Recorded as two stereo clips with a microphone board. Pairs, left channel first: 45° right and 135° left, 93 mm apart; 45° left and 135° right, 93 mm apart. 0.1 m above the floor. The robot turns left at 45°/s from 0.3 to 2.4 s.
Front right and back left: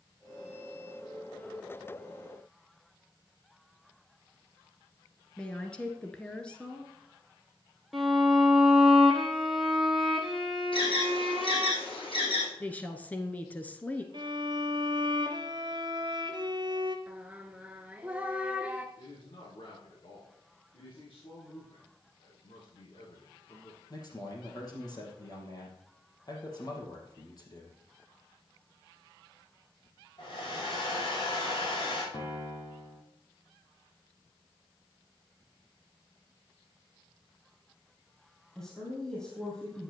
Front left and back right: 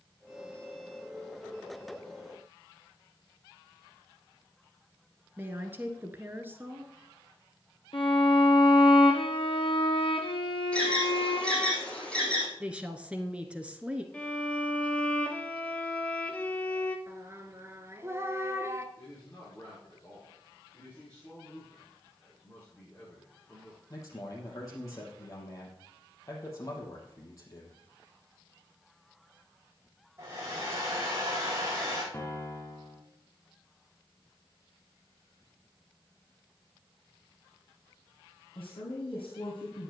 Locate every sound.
5.4 s a woman speaking: 105° right, 1.4 m
7.9 s a violin: 45° left, 1.6 m
10.7 s an alarm: 35° right, 6.5 m
12.6 s a woman speaking: 80° right, 1.1 m
14.1 s a violin: 120° left, 1.0 m
17.1 s singing: 165° right, 1.0 m
19.0 s a man speaking: 25° right, 6 m
23.9 s a man speaking: straight ahead, 3.5 m
30.2 s a hair dryer: 75° right, 6 m
32.1 s a piano: 10° right, 1.9 m
38.5 s a woman speaking: 35° left, 3 m